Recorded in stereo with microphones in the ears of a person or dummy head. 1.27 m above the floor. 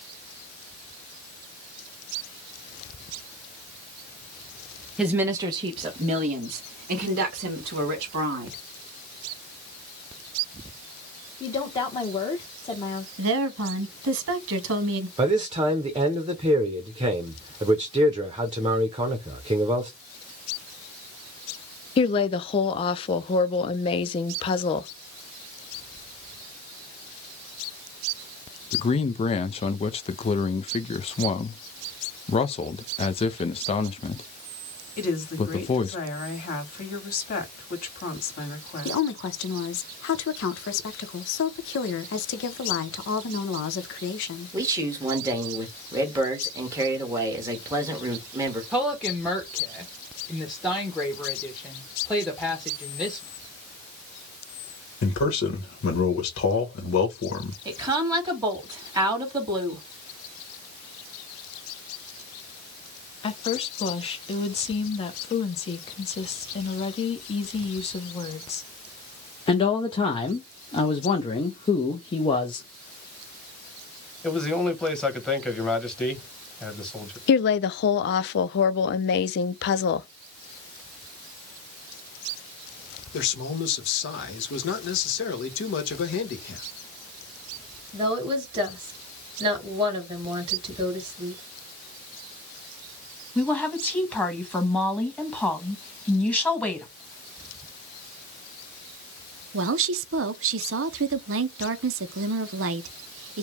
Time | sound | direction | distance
5.0 | a woman speaking | 5° right (ahead or behind) | 0.7 m
11.4 | a woman speaking | 20° left (ahead or behind) | 1.2 m
13.2 | a woman speaking | 75° right (ahead or behind) | 1.5 m
15.2 | a man speaking | 25° right (ahead or behind) | 0.8 m
22.0 | a woman speaking | 30° left (ahead or behind) | 0.5 m
28.7 | a man speaking | 30° left (ahead or behind) | 0.5 m
35.0 | a woman speaking | 45° left (ahead or behind) | 1.8 m
38.9 | a woman speaking | 65° left (ahead or behind) | 1.1 m
44.5 | a man speaking | 20° right (ahead or behind) | 1.6 m
48.7 | a woman speaking | centre (ahead or behind) | 1.0 m
55.0 | a man speaking | 75° left (ahead or behind) | 1.3 m
57.6 | a woman speaking | 20° right (ahead or behind) | 2.5 m
63.2 | a woman speaking | 30° left (ahead or behind) | 1.0 m
69.5 | a man speaking | 25° left (ahead or behind) | 0.7 m
74.2 | a man speaking | centre (ahead or behind) | 1.3 m
77.3 | a woman speaking | 60° left (ahead or behind) | 0.5 m
83.1 | a man speaking | 65° left (ahead or behind) | 1.3 m
87.9 | a woman speaking | 25° right (ahead or behind) | 2.5 m
93.3 | a woman speaking | 5° left (ahead or behind) | 1.5 m
99.5 | a woman speaking | 65° right (ahead or behind) | 0.7 m